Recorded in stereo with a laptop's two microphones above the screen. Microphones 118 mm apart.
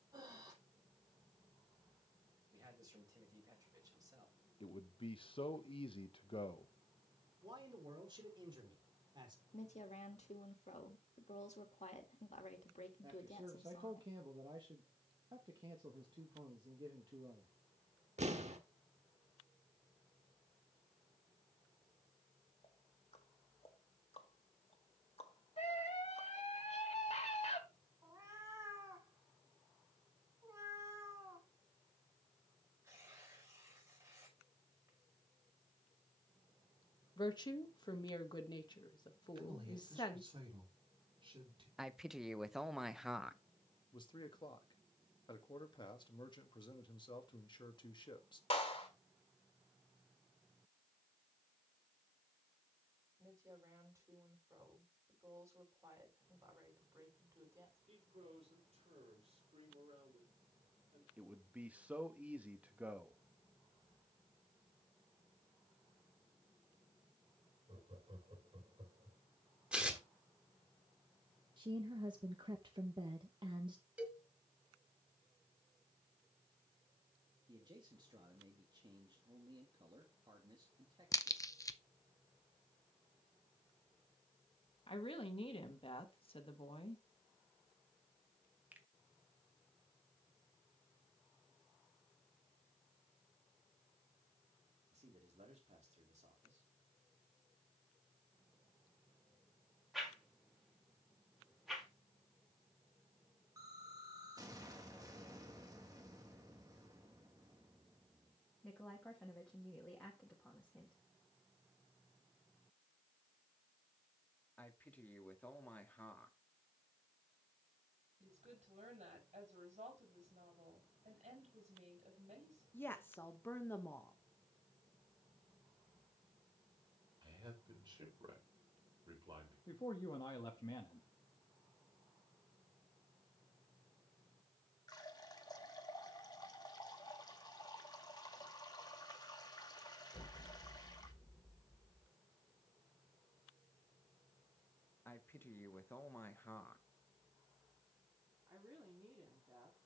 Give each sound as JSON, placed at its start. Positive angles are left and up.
{"t": 0.1, "sound": "breathing", "side_deg": -30, "distance_m": 5.5}
{"t": 2.5, "sound": "a man speaking", "side_deg": -30, "distance_m": 5.0}
{"t": 4.6, "sound": "a man speaking", "side_deg": 50, "distance_m": 0.8}
{"t": 7.4, "sound": "a man speaking", "side_deg": -40, "distance_m": 3.0}
{"t": 9.5, "sound": "a woman speaking", "side_deg": 75, "distance_m": 1.8}
{"t": 13.0, "sound": "a man speaking", "side_deg": -40, "distance_m": 1.1}
{"t": 18.2, "sound": "an explosion", "side_deg": -70, "distance_m": 1.2}
{"t": 22.6, "sound": "ticking", "side_deg": 60, "distance_m": 1.6}
{"t": 25.6, "sound": "a scream", "side_deg": 65, "distance_m": 2.0}
{"t": 28.0, "sound": "a cat meowing", "side_deg": -25, "distance_m": 1.3}
{"t": 32.8, "sound": "tearing paper", "side_deg": -25, "distance_m": 5.5}
{"t": 37.2, "sound": "a woman speaking", "side_deg": 40, "distance_m": 1.4}
{"t": 39.4, "sound": "a man speaking", "side_deg": -45, "distance_m": 3.5}
{"t": 41.8, "sound": "a man speaking", "side_deg": -5, "distance_m": 0.5}
{"t": 43.9, "sound": "a man speaking", "side_deg": 40, "distance_m": 1.5}
{"t": 48.5, "sound": "a clap", "side_deg": 55, "distance_m": 2.5}
{"t": 53.2, "sound": "a woman speaking", "side_deg": -25, "distance_m": 6.0}
{"t": 57.9, "sound": "a man speaking", "side_deg": -60, "distance_m": 3.0}
{"t": 61.2, "sound": "a man speaking", "side_deg": -10, "distance_m": 1.3}
{"t": 67.7, "sound": "laughter", "side_deg": -55, "distance_m": 4.5}
{"t": 69.7, "sound": "tearing paper", "side_deg": -10, "distance_m": 1.1}
{"t": 71.6, "sound": "a woman speaking", "side_deg": -40, "distance_m": 0.7}
{"t": 74.0, "sound": "a cowbell", "side_deg": -10, "distance_m": 1.3}
{"t": 77.5, "sound": "a man speaking", "side_deg": -40, "distance_m": 2.0}
{"t": 81.1, "sound": "a crack", "side_deg": 30, "distance_m": 0.6}
{"t": 84.9, "sound": "a woman speaking", "side_deg": 50, "distance_m": 1.6}
{"t": 88.7, "sound": "a finger snap", "side_deg": -15, "distance_m": 1.4}
{"t": 94.9, "sound": "a man speaking", "side_deg": -75, "distance_m": 3.0}
{"t": 99.9, "sound": "a whoosh", "side_deg": 0, "distance_m": 1.7}
{"t": 103.6, "sound": "an explosion", "side_deg": -30, "distance_m": 1.3}
{"t": 108.6, "sound": "a woman speaking", "side_deg": 10, "distance_m": 1.5}
{"t": 114.6, "sound": "a man speaking", "side_deg": 15, "distance_m": 1.8}
{"t": 118.2, "sound": "a woman speaking", "side_deg": -85, "distance_m": 5.5}
{"t": 122.7, "sound": "a woman speaking", "side_deg": 20, "distance_m": 1.0}
{"t": 127.2, "sound": "a man speaking", "side_deg": -40, "distance_m": 4.5}
{"t": 129.7, "sound": "a man speaking", "side_deg": 35, "distance_m": 1.2}
{"t": 134.9, "sound": "a running tap", "side_deg": 35, "distance_m": 1.1}
{"t": 140.1, "sound": "an explosion", "side_deg": 40, "distance_m": 1.4}
{"t": 145.1, "sound": "a man speaking", "side_deg": 20, "distance_m": 0.9}
{"t": 148.5, "sound": "a woman speaking", "side_deg": -25, "distance_m": 2.5}